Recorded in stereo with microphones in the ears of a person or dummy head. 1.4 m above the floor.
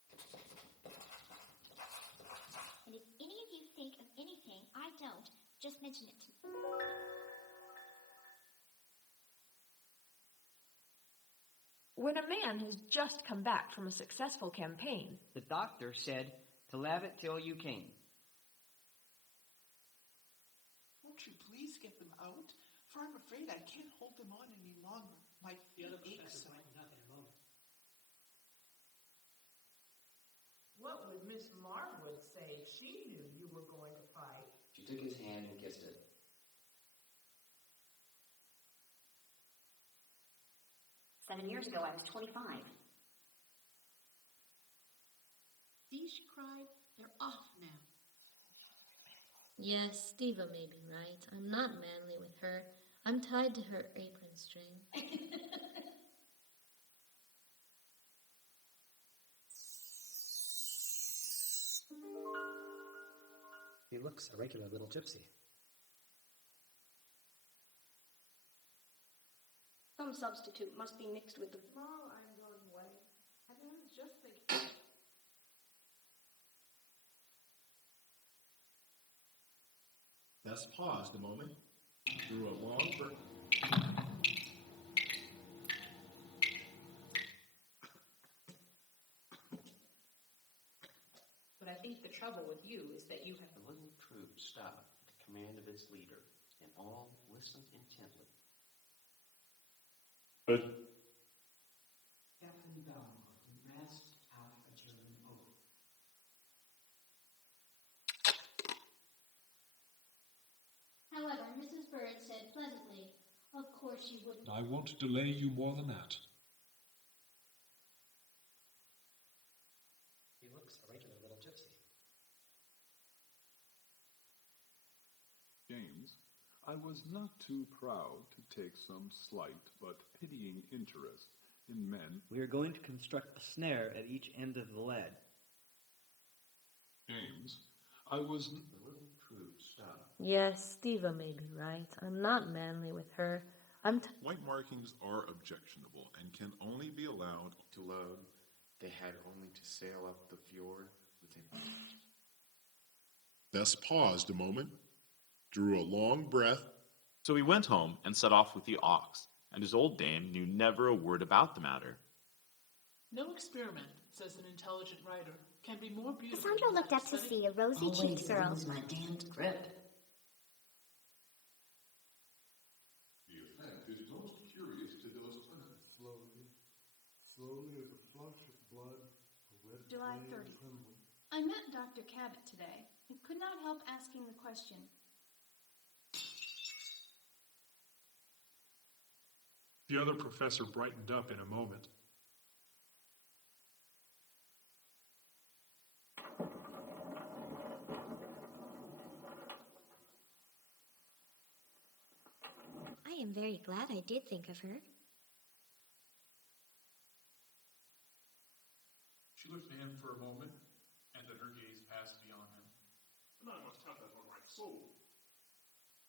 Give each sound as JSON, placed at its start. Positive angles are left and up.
{"t": 0.1, "sound": "writing", "side_deg": 45, "distance_m": 5.5}
{"t": 2.9, "sound": "a woman speaking", "side_deg": 35, "distance_m": 1.9}
{"t": 6.4, "sound": "a piano", "side_deg": 75, "distance_m": 7.0}
{"t": 12.0, "sound": "a woman speaking", "side_deg": 5, "distance_m": 1.1}
{"t": 15.3, "sound": "a man speaking", "side_deg": 10, "distance_m": 1.0}
{"t": 21.0, "sound": "a woman speaking", "side_deg": 80, "distance_m": 3.0}
{"t": 25.8, "sound": "a man speaking", "side_deg": 80, "distance_m": 3.0}
{"t": 30.8, "sound": "a woman speaking", "side_deg": -10, "distance_m": 6.0}
{"t": 34.7, "sound": "a man speaking", "side_deg": 45, "distance_m": 4.0}
{"t": 41.2, "sound": "a woman speaking", "side_deg": -5, "distance_m": 4.0}
{"t": 45.9, "sound": "a woman speaking", "side_deg": -70, "distance_m": 2.0}
{"t": 48.2, "sound": "whispering", "side_deg": 25, "distance_m": 8.5}
{"t": 49.6, "sound": "a woman speaking", "side_deg": -75, "distance_m": 1.0}
{"t": 54.9, "sound": "a giggle", "side_deg": 60, "distance_m": 9.5}
{"t": 59.5, "sound": "a chime", "side_deg": -15, "distance_m": 0.6}
{"t": 61.9, "sound": "a piano", "side_deg": 0, "distance_m": 4.5}
{"t": 63.9, "sound": "a man speaking", "side_deg": -50, "distance_m": 1.0}
{"t": 70.0, "sound": "a woman speaking", "side_deg": 10, "distance_m": 3.5}
{"t": 71.7, "sound": "a woman speaking", "side_deg": 70, "distance_m": 3.0}
{"t": 74.5, "sound": "a snare drum", "side_deg": -40, "distance_m": 1.6}
{"t": 80.4, "sound": "a man speaking", "side_deg": -40, "distance_m": 1.7}
{"t": 82.1, "sound": "dripping", "side_deg": 30, "distance_m": 3.5}
{"t": 87.8, "sound": "a thud", "side_deg": 20, "distance_m": 5.0}
{"t": 91.6, "sound": "a woman speaking", "side_deg": 45, "distance_m": 4.0}
{"t": 93.5, "sound": "a man speaking", "side_deg": 35, "distance_m": 2.5}
{"t": 100.5, "sound": "hammering", "side_deg": 45, "distance_m": 2.5}
{"t": 102.4, "sound": "a man speaking", "side_deg": 85, "distance_m": 8.0}
{"t": 108.1, "sound": "tape being pulled", "side_deg": 55, "distance_m": 1.0}
{"t": 111.1, "sound": "a woman speaking", "side_deg": 35, "distance_m": 4.5}
{"t": 114.4, "sound": "a man speaking", "side_deg": -45, "distance_m": 1.3}
{"t": 120.4, "sound": "a man speaking", "side_deg": 15, "distance_m": 7.0}
{"t": 125.7, "sound": "a man speaking", "side_deg": 55, "distance_m": 0.8}
{"t": 132.3, "sound": "a man speaking", "side_deg": -35, "distance_m": 0.5}
{"t": 137.1, "sound": "a man speaking", "side_deg": 25, "distance_m": 1.7}
{"t": 138.7, "sound": "a man speaking", "side_deg": -35, "distance_m": 1.8}
{"t": 140.2, "sound": "a woman speaking", "side_deg": 15, "distance_m": 0.7}
{"t": 144.2, "sound": "a man speaking", "side_deg": -65, "distance_m": 0.6}
{"t": 147.7, "sound": "a man speaking", "side_deg": -45, "distance_m": 1.8}
{"t": 151.5, "sound": "a snare drum", "side_deg": -15, "distance_m": 4.0}
{"t": 153.5, "sound": "a man speaking", "side_deg": -45, "distance_m": 0.6}
{"t": 157.2, "sound": "a man speaking", "side_deg": 70, "distance_m": 0.6}
{"t": 163.1, "sound": "a woman speaking", "side_deg": 20, "distance_m": 2.5}
{"t": 166.3, "sound": "a woman speaking", "side_deg": 55, "distance_m": 0.8}
{"t": 167.8, "sound": "a woman speaking", "side_deg": 15, "distance_m": 5.5}
{"t": 173.3, "sound": "a man speaking", "side_deg": 75, "distance_m": 8.5}
{"t": 175.7, "sound": "a man speaking", "side_deg": -10, "distance_m": 8.0}
{"t": 179.9, "sound": "a woman speaking", "side_deg": 80, "distance_m": 2.5}
{"t": 186.1, "sound": "dishes clattering", "side_deg": 75, "distance_m": 9.0}
{"t": 189.9, "sound": "a man speaking", "side_deg": -90, "distance_m": 0.9}
{"t": 196.2, "sound": "a sliding door", "side_deg": -10, "distance_m": 0.7}
{"t": 203.1, "sound": "a woman speaking", "side_deg": -45, "distance_m": 0.5}
{"t": 209.4, "sound": "a man speaking", "side_deg": 85, "distance_m": 6.5}
{"t": 213.4, "sound": "a man speaking", "side_deg": 35, "distance_m": 3.5}